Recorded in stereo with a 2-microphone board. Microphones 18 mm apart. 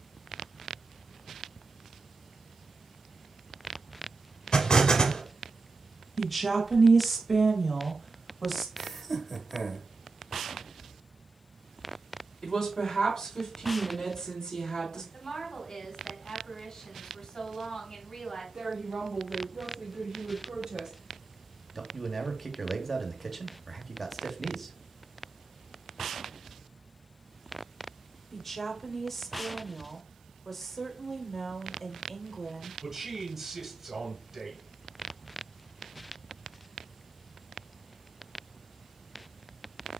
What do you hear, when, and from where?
4.5 s an explosion: 65° left (ahead or behind), 1.0 m
6.2 s a woman speaking: 5° left (ahead or behind), 1.1 m
8.8 s laughter: 20° left (ahead or behind), 1.2 m
12.4 s a woman speaking: 45° left (ahead or behind), 2 m
15.1 s a woman speaking: 55° left (ahead or behind), 2.5 m
18.5 s a woman speaking: 55° right (ahead or behind), 2.5 m
21.8 s a man speaking: 15° left (ahead or behind), 0.9 m
28.3 s a woman speaking: 10° left (ahead or behind), 0.8 m
32.8 s a man speaking: 30° right (ahead or behind), 1.4 m